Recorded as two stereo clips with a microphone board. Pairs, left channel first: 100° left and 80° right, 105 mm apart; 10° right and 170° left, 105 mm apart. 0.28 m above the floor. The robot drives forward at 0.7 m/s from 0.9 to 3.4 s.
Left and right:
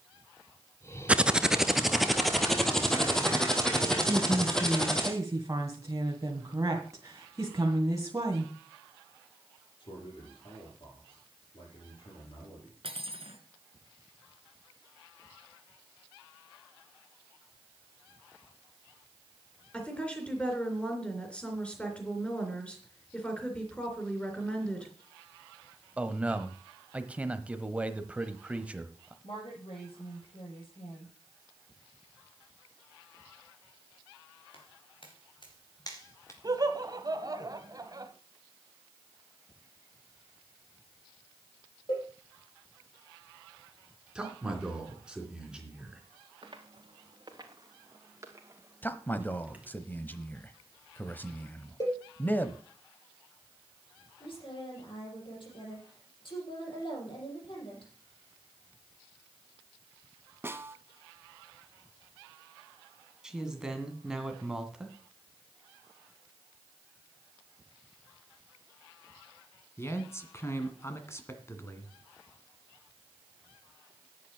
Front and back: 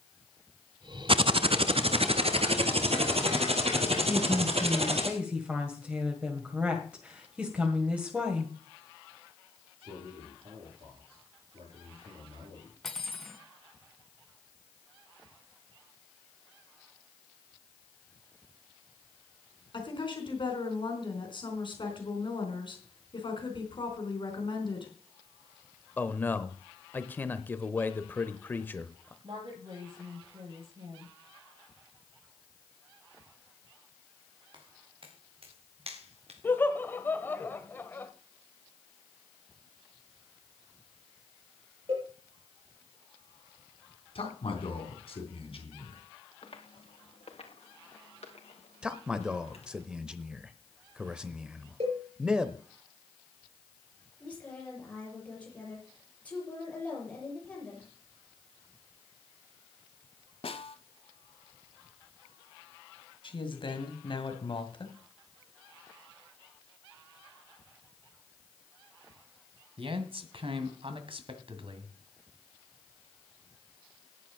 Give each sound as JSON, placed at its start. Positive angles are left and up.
{"t": 1.1, "sound": "typing on a keyboard", "azimuth_deg": -155, "distance_m": 0.6}
{"t": 4.1, "sound": "a woman speaking", "azimuth_deg": -120, "distance_m": 2.0}
{"t": 9.8, "sound": "a man speaking", "azimuth_deg": 145, "distance_m": 6.5}
{"t": 12.8, "sound": "cutlery clinking", "azimuth_deg": -95, "distance_m": 1.7}
{"t": 19.7, "sound": "a woman speaking", "azimuth_deg": 25, "distance_m": 4.0}
{"t": 26.0, "sound": "a man speaking", "azimuth_deg": -30, "distance_m": 1.0}
{"t": 29.2, "sound": "a woman speaking", "azimuth_deg": 135, "distance_m": 7.5}
{"t": 34.5, "sound": "footsteps", "azimuth_deg": 130, "distance_m": 3.5}
{"t": 36.4, "sound": "laughter", "azimuth_deg": -70, "distance_m": 1.3}
{"t": 41.9, "sound": "a cowbell", "azimuth_deg": 140, "distance_m": 5.0}
{"t": 44.1, "sound": "a man speaking", "azimuth_deg": 5, "distance_m": 3.5}
{"t": 46.4, "sound": "footsteps", "azimuth_deg": -35, "distance_m": 3.0}
{"t": 48.8, "sound": "a man speaking", "azimuth_deg": 105, "distance_m": 0.9}
{"t": 51.8, "sound": "a cowbell", "azimuth_deg": 155, "distance_m": 5.0}
{"t": 54.2, "sound": "a woman speaking", "azimuth_deg": 65, "distance_m": 6.0}
{"t": 60.4, "sound": "a snare drum", "azimuth_deg": -15, "distance_m": 1.1}
{"t": 63.2, "sound": "a man speaking", "azimuth_deg": 5, "distance_m": 2.0}
{"t": 69.8, "sound": "a man speaking", "azimuth_deg": 160, "distance_m": 1.8}